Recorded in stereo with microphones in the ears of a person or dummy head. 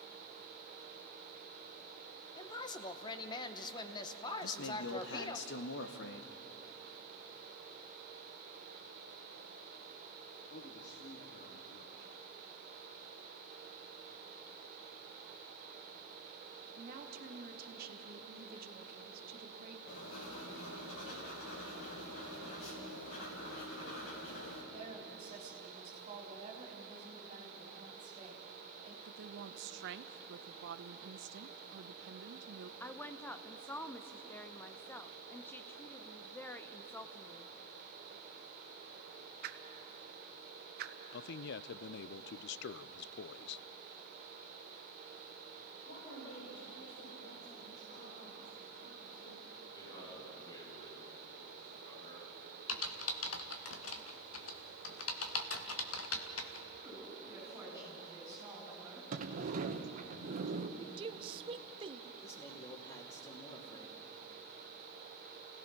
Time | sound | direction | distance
2.4 | a woman speaking | 25° left (ahead or behind) | 1.1 m
4.4 | a man speaking | 65° left (ahead or behind) | 1.5 m
10.5 | a man speaking | 55° left (ahead or behind) | 2.5 m
16.8 | a woman speaking | 55° right (ahead or behind) | 2 m
19.9 | writing | 75° left (ahead or behind) | 4.5 m
24.7 | a woman speaking | 35° right (ahead or behind) | 3.5 m
29.1 | a woman speaking | 65° right (ahead or behind) | 0.8 m
32.8 | a woman speaking | 15° left (ahead or behind) | 0.8 m
39.4 | a whoosh | 55° right (ahead or behind) | 0.9 m
41.1 | a man speaking | 60° left (ahead or behind) | 0.5 m
45.8 | a woman speaking | 65° left (ahead or behind) | 5.5 m
49.7 | a man speaking | 25° left (ahead or behind) | 9.5 m
52.7 | typing on a keyboard | 80° left | 1.4 m
56.8 | a woman speaking | 15° right (ahead or behind) | 8 m
59.1 | a sliding door | 45° right (ahead or behind) | 1.2 m
60.8 | a woman speaking | 35° right (ahead or behind) | 1.1 m
62.2 | a man speaking | 25° left (ahead or behind) | 2.5 m